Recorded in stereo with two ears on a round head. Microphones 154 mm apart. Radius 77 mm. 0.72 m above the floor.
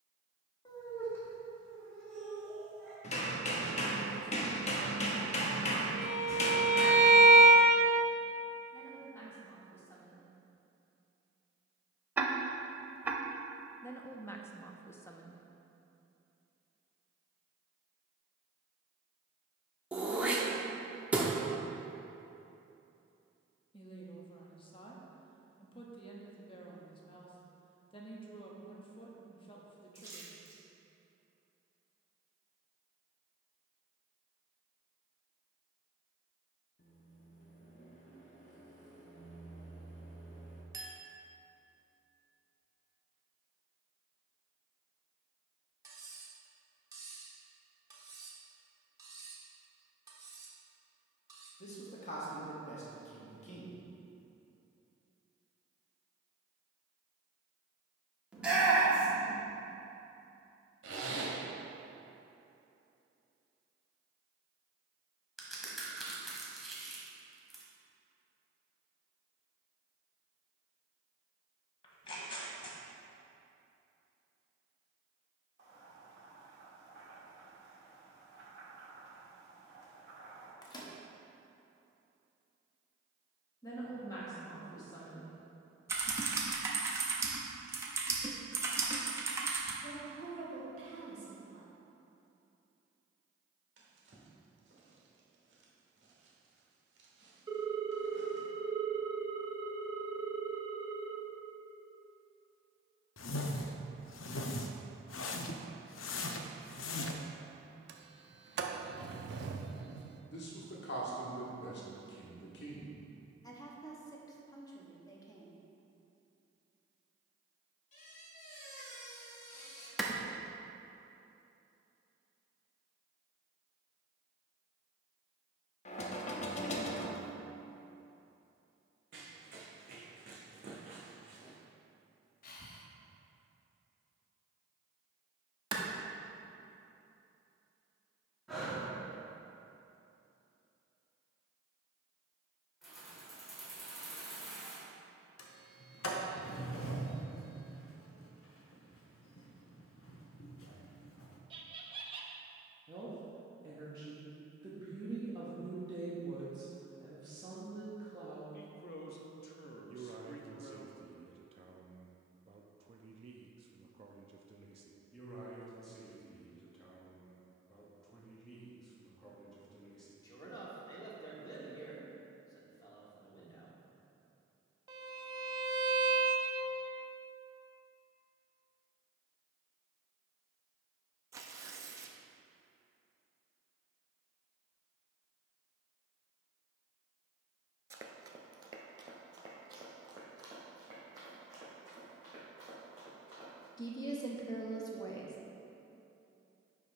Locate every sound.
0.7 s laughter: 25° left (ahead or behind), 1.1 m; by 2.9 s centre (ahead or behind), 4 m
3.0 s hammering: 40° left (ahead or behind), 0.8 m
5.9 s a violin: 40° right (ahead or behind), 2.5 m
8.7 s a woman speaking: 15° left (ahead or behind), 1.4 m
12.2 s ticking: 10° right (ahead or behind), 0.5 m
13.8 s a woman speaking: 15° left (ahead or behind), 0.5 m
19.9 s throat clearing: 10° right (ahead or behind), 0.7 m
23.7 s a woman speaking: 30° left (ahead or behind), 0.8 m
29.9 s a splash: 15° right (ahead or behind), 1.8 m
36.8 s a microwave: 45° left (ahead or behind), 0.8 m
40.7 s a clink: 20° right (ahead or behind), 1.0 m
45.8 s cutlery clinking: 20° right (ahead or behind), 1.2 m
51.6 s a man speaking: 40° left (ahead or behind), 1.3 m
58.3 s a shout: 5° right (ahead or behind), 2.0 m
60.8 s a zipper: 75° right (ahead or behind), 1.5 m
65.4 s a crack: centre (ahead or behind), 1.4 m
71.8 s tearing paper: 30° left (ahead or behind), 1.2 m
75.6 s boiling: 65° right (ahead or behind), 2.5 m
80.6 s a microwave: 25° left (ahead or behind), 0.9 m
83.6 s a woman speaking: 20° left (ahead or behind), 1.2 m
85.9 s typing on a keyboard: 15° right (ahead or behind), 0.8 m
89.8 s a woman speaking: 40° right (ahead or behind), 2.5 m
93.8 s a drawer: 75° right (ahead or behind), 1.5 m
97.5 s a ringtone: 20° right (ahead or behind), 0.8 m
103.2 s a whoosh: 80° left, 0.5 m
107.9 s a sliding door: 65° right (ahead or behind), 0.6 m
110.3 s a man speaking: 65° left (ahead or behind), 1.3 m
113.4 s a woman speaking: 20° left (ahead or behind), 0.9 m
117.9 s a squeak: 45° left (ahead or behind), 1.5 m
120.0 s a clap: centre (ahead or behind), 0.7 m
125.8 s knocking: 40° left (ahead or behind), 0.5 m
129.1 s running footsteps: 65° right (ahead or behind), 2 m; by 131.6 s 30° right (ahead or behind), 2 m
132.4 s breathing: 50° left (ahead or behind), 0.6 m
135.7 s a clap: 25° right (ahead or behind), 1.0 m
138.5 s breathing: centre (ahead or behind), 1.8 m
142.8 s keys jangling: centre (ahead or behind), 2 m
145.4 s a sliding door: 85° left, 0.8 m
151.5 s laughter: 30° right (ahead or behind), 0.5 m
152.9 s a woman speaking: 25° right (ahead or behind), 1.1 m
158.5 s a man speaking: 55° left (ahead or behind), 0.8 m
159.9 s a man speaking: 35° right (ahead or behind), 0.5 m
165.1 s a man speaking: 5° left (ahead or behind), 1.2 m
170.2 s a man speaking: 20° left (ahead or behind), 1.4 m
174.9 s a violin: 25° right (ahead or behind), 0.6 m
181.3 s tearing paper: 15° right (ahead or behind), 0.5 m
187.9 s running footsteps: 15° right (ahead or behind), 0.7 m; by 193.7 s 20° right (ahead or behind), 4 m
193.8 s a woman speaking: 25° left (ahead or behind), 0.8 m